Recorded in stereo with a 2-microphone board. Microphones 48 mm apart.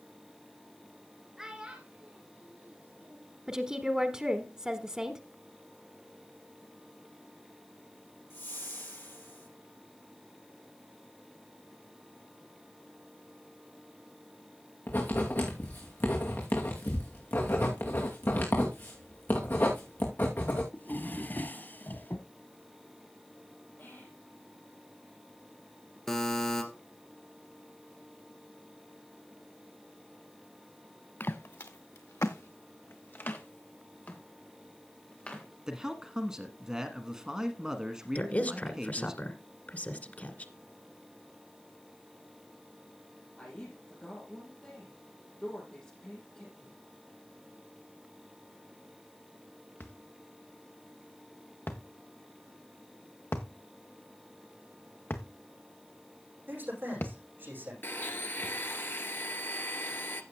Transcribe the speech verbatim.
But you keep your word true, says the saint. Then how comes it that of the five mothers reared in my pages... There is tripe for supper, persisted Ketch. I even forgot one thing. Dorothy's pink kitten. There's the fence, she said.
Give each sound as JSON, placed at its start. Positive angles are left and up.
{"t": 1.4, "sound": "a child speaking", "side_deg": -10, "distance_m": 1.8}
{"t": 3.5, "sound": "a woman speaking", "side_deg": -15, "distance_m": 1.1}
{"t": 8.3, "sound": "a whoosh", "side_deg": 50, "distance_m": 3.0}
{"t": 14.9, "sound": "writing", "side_deg": 50, "distance_m": 4.0}
{"t": 20.7, "sound": "a drawer", "side_deg": 45, "distance_m": 1.2}
{"t": 23.8, "sound": "whispering", "side_deg": 50, "distance_m": 7.0}
{"t": 26.1, "sound": "a buzzer", "side_deg": 10, "distance_m": 2.0}
{"t": 31.2, "sound": "footsteps", "side_deg": 50, "distance_m": 1.3}
{"t": 35.7, "sound": "a man speaking", "side_deg": -15, "distance_m": 1.3}
{"t": 38.1, "sound": "a woman speaking", "side_deg": 35, "distance_m": 1.7}
{"t": 43.4, "sound": "a woman speaking", "side_deg": 20, "distance_m": 5.0}
{"t": 49.8, "sound": "a thud", "side_deg": 50, "distance_m": 1.6}
{"t": 56.5, "sound": "a man speaking", "side_deg": -45, "distance_m": 9.5}
{"t": 57.8, "sound": "a blender", "side_deg": 50, "distance_m": 1.3}